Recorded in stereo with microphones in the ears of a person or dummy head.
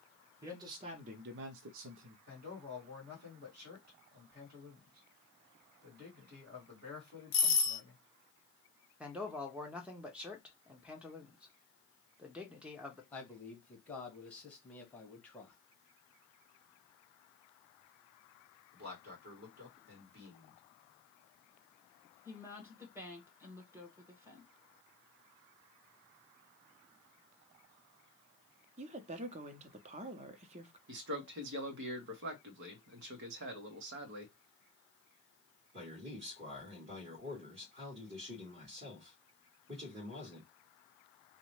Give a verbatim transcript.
The understanding demands that something. Bendoval wore nothing but shirt and pantaloons. The dignity of the barefooted functionary. Bendoval wore nothing but shirt and pantaloons. The dignity of the... I believed that God would assist me if I would try. The Black Doctor looked up and beamed. He mounted the bank and looked over the fence. You had better go into the parlor if you're... He stroked his yellow beard reflectively and shook his head a little sadly. By your leave, Squire, and by your orders, I'll do the shooting myself. Which of them was it?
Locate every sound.
0.4 s a man speaking: 20° right (ahead or behind), 0.8 m; by 2.2 s 65° right (ahead or behind), 0.6 m
2.3 s a man speaking: 45° right (ahead or behind), 1.5 m
7.3 s a doorbell: 25° left (ahead or behind), 0.7 m
9.0 s a man speaking: 5° right (ahead or behind), 0.7 m
13.1 s a man speaking: 10° left (ahead or behind), 1.0 m
18.7 s a man speaking: 45° right (ahead or behind), 1.4 m
22.2 s a woman speaking: 10° right (ahead or behind), 1.0 m
28.8 s a woman speaking: 35° right (ahead or behind), 0.6 m
30.9 s a man speaking: 55° right (ahead or behind), 0.8 m
35.7 s a man speaking: 25° right (ahead or behind), 1.4 m